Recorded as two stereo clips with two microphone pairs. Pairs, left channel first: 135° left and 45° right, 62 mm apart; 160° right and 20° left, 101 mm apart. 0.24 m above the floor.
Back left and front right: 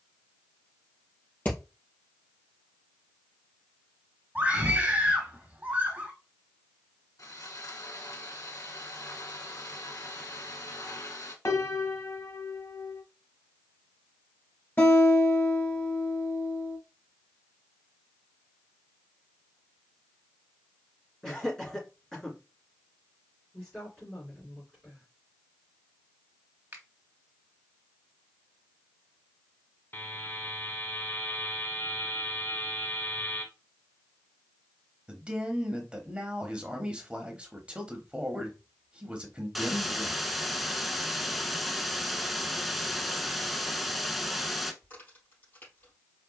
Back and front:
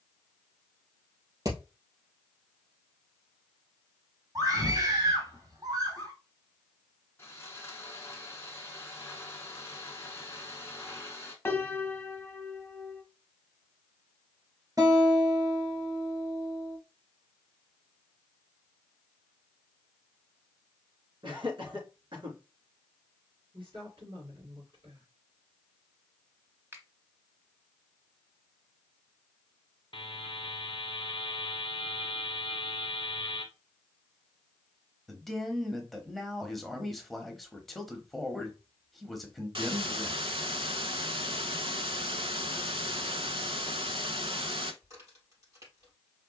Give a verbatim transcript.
We stopped a moment and looked back. The din meant that now his army's flags were tilted forward. He was a condemned rebel.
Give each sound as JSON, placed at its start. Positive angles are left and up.
{"t": 1.4, "sound": "hammering", "azimuth_deg": 70, "distance_m": 3.0}
{"t": 4.3, "sound": "a scream", "azimuth_deg": 5, "distance_m": 1.8}
{"t": 7.2, "sound": "sawing", "azimuth_deg": 135, "distance_m": 1.4}
{"t": 11.4, "sound": "a piano", "azimuth_deg": 140, "distance_m": 0.8}
{"t": 14.8, "sound": "a guitar", "azimuth_deg": 70, "distance_m": 2.5}
{"t": 21.2, "sound": "laughter", "azimuth_deg": 55, "distance_m": 3.0}
{"t": 23.5, "sound": "a woman speaking", "azimuth_deg": 50, "distance_m": 3.0}
{"t": 26.7, "sound": "a finger snap", "azimuth_deg": -25, "distance_m": 1.2}
{"t": 29.9, "sound": "a buzzer", "azimuth_deg": 180, "distance_m": 0.8}
{"t": 35.1, "sound": "a man speaking", "azimuth_deg": -70, "distance_m": 1.0}
{"t": 39.5, "sound": "a hiss", "azimuth_deg": 40, "distance_m": 0.6}
{"t": 44.8, "sound": "a crack", "azimuth_deg": 75, "distance_m": 3.5}